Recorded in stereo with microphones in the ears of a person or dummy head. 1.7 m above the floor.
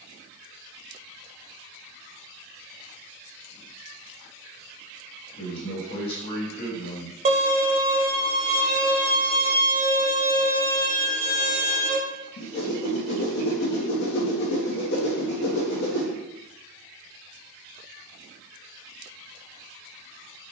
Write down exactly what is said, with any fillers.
There's no place where he could run.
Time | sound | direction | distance
5.3 | a man speaking | 80° left | 1.3 m
7.2 | a violin | 35° right (ahead or behind) | 0.7 m
12.4 | a whoosh | 60° left (ahead or behind) | 0.6 m